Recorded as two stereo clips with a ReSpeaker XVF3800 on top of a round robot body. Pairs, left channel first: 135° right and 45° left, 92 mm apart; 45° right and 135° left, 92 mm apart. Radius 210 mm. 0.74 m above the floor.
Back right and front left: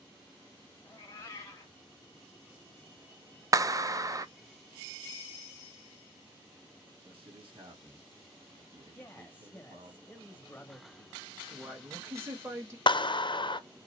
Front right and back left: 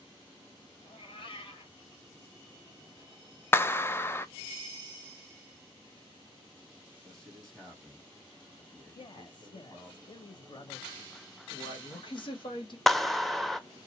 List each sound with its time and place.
0.8 s a cat meowing: 75° right, 0.7 m
3.5 s a clap: 10° left, 0.6 m
7.0 s a man speaking: 35° left, 2 m
8.9 s a man speaking: 70° right, 0.9 m
11.5 s a woman speaking: 20° right, 1.8 m
12.9 s a clap: 135° right, 0.7 m